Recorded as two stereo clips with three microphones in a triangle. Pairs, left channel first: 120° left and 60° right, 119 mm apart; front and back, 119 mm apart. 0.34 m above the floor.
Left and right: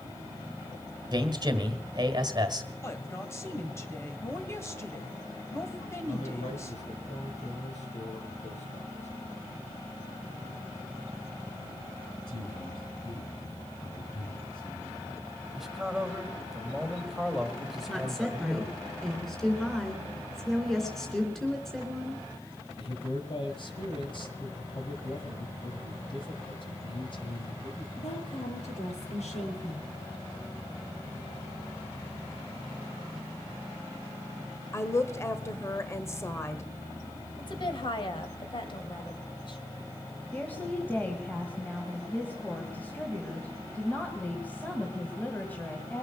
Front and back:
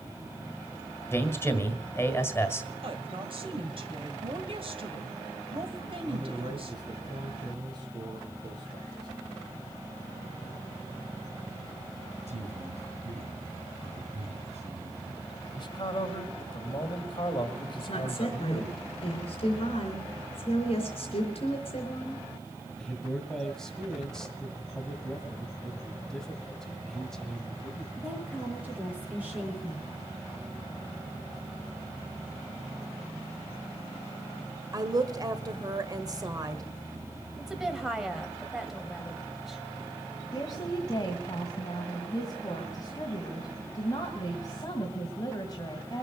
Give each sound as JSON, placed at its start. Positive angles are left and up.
{"t": 1.1, "sound": "a man speaking", "azimuth_deg": -55, "distance_m": 1.9}
{"t": 2.8, "sound": "a woman speaking", "azimuth_deg": 180, "distance_m": 2.0}
{"t": 6.1, "sound": "a man speaking", "azimuth_deg": 130, "distance_m": 5.5}
{"t": 12.3, "sound": "a man speaking", "azimuth_deg": 165, "distance_m": 5.0}
{"t": 15.5, "sound": "a man speaking", "azimuth_deg": 25, "distance_m": 2.0}
{"t": 17.8, "sound": "a woman speaking", "azimuth_deg": 35, "distance_m": 3.5}
{"t": 22.8, "sound": "a man speaking", "azimuth_deg": 85, "distance_m": 2.0}
{"t": 27.9, "sound": "a woman speaking", "azimuth_deg": 105, "distance_m": 8.0}
{"t": 34.7, "sound": "a woman speaking", "azimuth_deg": 165, "distance_m": 1.4}
{"t": 37.4, "sound": "a woman speaking", "azimuth_deg": 95, "distance_m": 2.0}
{"t": 40.3, "sound": "a woman speaking", "azimuth_deg": 45, "distance_m": 2.0}